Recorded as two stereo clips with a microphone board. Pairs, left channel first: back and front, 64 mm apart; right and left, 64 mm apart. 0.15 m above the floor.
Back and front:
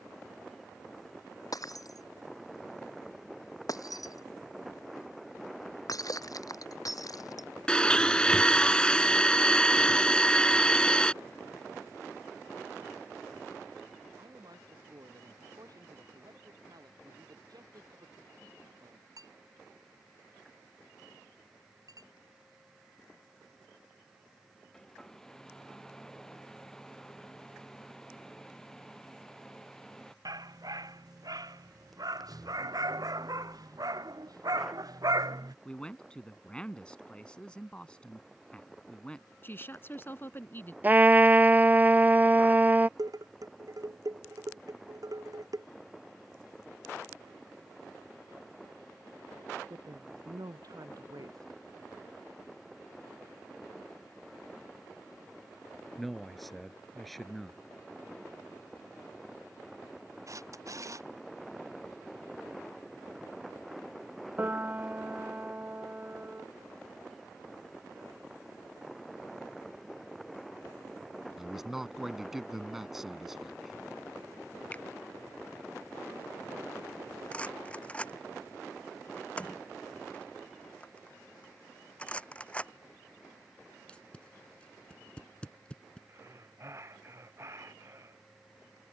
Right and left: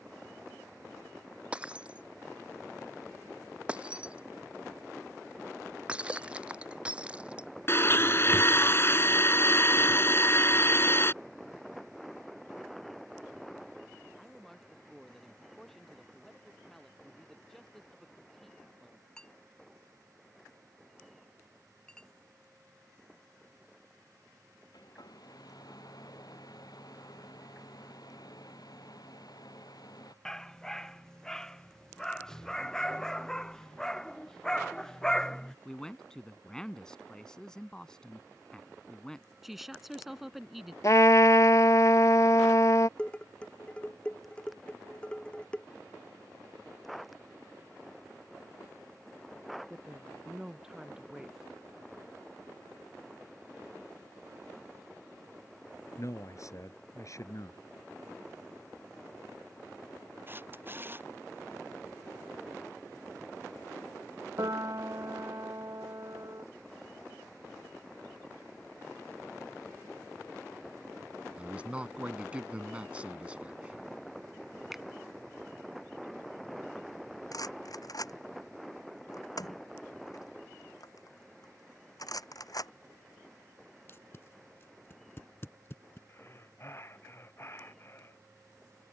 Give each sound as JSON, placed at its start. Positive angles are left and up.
{"t": 1.5, "sound": "breaking glass", "azimuth_deg": 160}
{"t": 7.7, "sound": "a blender", "azimuth_deg": -110}
{"t": 14.2, "sound": "a man speaking", "azimuth_deg": -5}
{"t": 19.2, "sound": "a clink", "azimuth_deg": -15}
{"t": 24.7, "sound": "a hair dryer", "azimuth_deg": -100}
{"t": 30.2, "sound": "a dog barking", "azimuth_deg": -10}
{"t": 35.6, "sound": "a man speaking", "azimuth_deg": -145}
{"t": 39.4, "sound": "a woman speaking", "azimuth_deg": 175}
{"t": 40.8, "sound": "a trumpet", "azimuth_deg": -60}
{"t": 43.0, "sound": "dishes clattering", "azimuth_deg": -20}
{"t": 49.7, "sound": "a woman speaking", "azimuth_deg": 10}
{"t": 56.0, "sound": "a man speaking", "azimuth_deg": -90}
{"t": 60.3, "sound": "a camera shutter", "azimuth_deg": 35}
{"t": 64.4, "sound": "a piano", "azimuth_deg": 60}
{"t": 71.4, "sound": "a man speaking", "azimuth_deg": 75}
{"t": 74.7, "sound": "a finger snap", "azimuth_deg": 165}
{"t": 77.3, "sound": "a rattle", "azimuth_deg": -110}
{"t": 83.9, "sound": "tape being pulled", "azimuth_deg": -115}
{"t": 86.1, "sound": "breathing", "azimuth_deg": -40}